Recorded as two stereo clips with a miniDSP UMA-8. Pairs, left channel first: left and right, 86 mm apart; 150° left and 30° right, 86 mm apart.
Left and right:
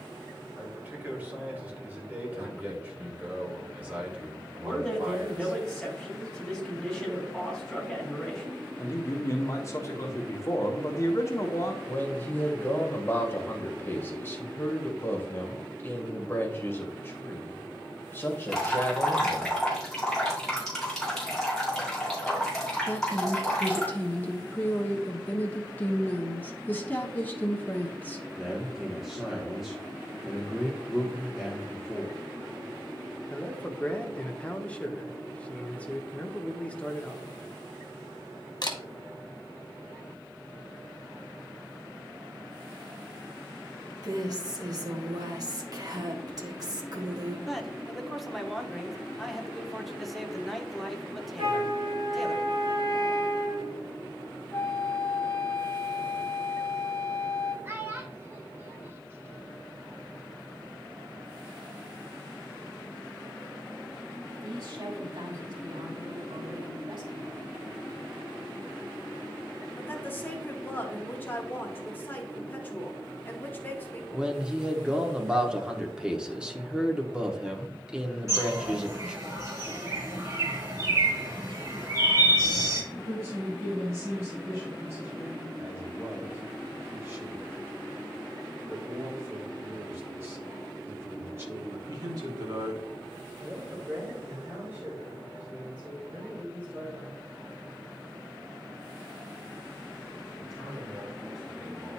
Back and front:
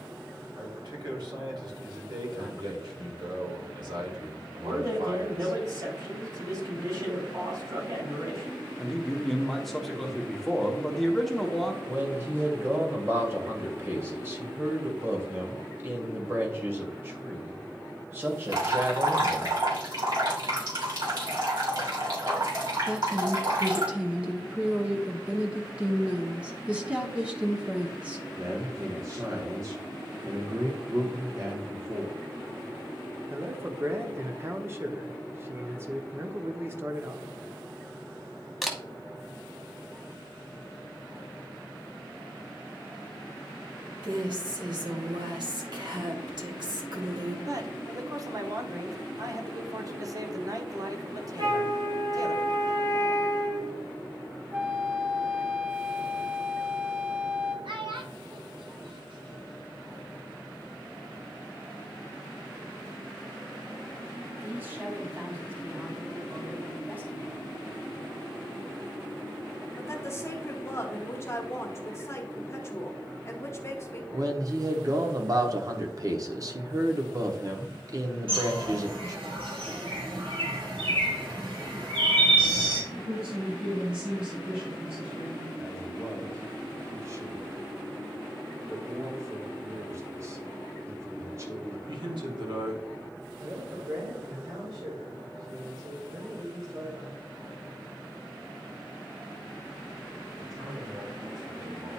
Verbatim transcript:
Are the particular scientist is a daytime? Yeah, you can go as I do. Are there no exceptions to this condition of awestruck admiration? And you, you might subsequently be formed, but the original one. When he had gone about a hundred paces, he heard above him, in the branches of a tree, such a chattering. That monk was attained in the priory of Benedictine nuns, established in France. Then came a silence, and a great group began before. I left for Grant in a pound of sugar, she answered. Remember when we started off? This is a West-kept exclude. But in the course of my wandering, I had the good fortune to save the ninth life of a tailor. Taylor. These shattered fountains beyond the restaurant. But that the sacred love in which I watch with sight perpetual, and which makes me... When he had gone about a hundred paces, he heard above him, in the branches of the tree. The person revealing seems sufficient, Missus Reagan. As it was, he should. The warmth of years was different the children. He hinted that I... Well, for Grant, how should I?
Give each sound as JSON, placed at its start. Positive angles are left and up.
{"t": 0.6, "sound": "a man speaking", "azimuth_deg": -20, "distance_m": 2.0}
{"t": 2.4, "sound": "a man speaking", "azimuth_deg": -20, "distance_m": 2.0}
{"t": 4.6, "sound": "a man speaking", "azimuth_deg": 10, "distance_m": 3.5}
{"t": 8.8, "sound": "a man speaking", "azimuth_deg": 65, "distance_m": 1.0}
{"t": 11.8, "sound": "a man speaking", "azimuth_deg": 30, "distance_m": 1.9}
{"t": 18.5, "sound": "dripping", "azimuth_deg": 5, "distance_m": 3.0}
{"t": 22.9, "sound": "a woman speaking", "azimuth_deg": 40, "distance_m": 1.0}
{"t": 28.4, "sound": "a man speaking", "azimuth_deg": -5, "distance_m": 1.4}
{"t": 33.3, "sound": "a man speaking", "azimuth_deg": 20, "distance_m": 0.9}
{"t": 38.6, "sound": "a camera shutter", "azimuth_deg": 60, "distance_m": 0.9}
{"t": 44.0, "sound": "a woman speaking", "azimuth_deg": -50, "distance_m": 1.7}
{"t": 47.5, "sound": "a man speaking", "azimuth_deg": 0, "distance_m": 0.9}
{"t": 51.4, "sound": "a flute", "azimuth_deg": -55, "distance_m": 3.0}
{"t": 54.5, "sound": "a flute", "azimuth_deg": 35, "distance_m": 1.7}
{"t": 57.6, "sound": "a child speaking", "azimuth_deg": -30, "distance_m": 1.1}
{"t": 64.4, "sound": "a man speaking", "azimuth_deg": -95, "distance_m": 2.5}
{"t": 69.8, "sound": "a woman speaking", "azimuth_deg": 135, "distance_m": 1.2}
{"t": 74.1, "sound": "a man speaking", "azimuth_deg": -10, "distance_m": 1.0}
{"t": 78.3, "sound": "a bird", "azimuth_deg": -30, "distance_m": 2.5}
{"t": 82.9, "sound": "a woman speaking", "azimuth_deg": -30, "distance_m": 3.5}
{"t": 85.6, "sound": "a man speaking", "azimuth_deg": -50, "distance_m": 1.4}
{"t": 91.9, "sound": "a man speaking", "azimuth_deg": -50, "distance_m": 2.0}
{"t": 93.4, "sound": "a man speaking", "azimuth_deg": -30, "distance_m": 2.0}
{"t": 100.4, "sound": "a man speaking", "azimuth_deg": -10, "distance_m": 2.0}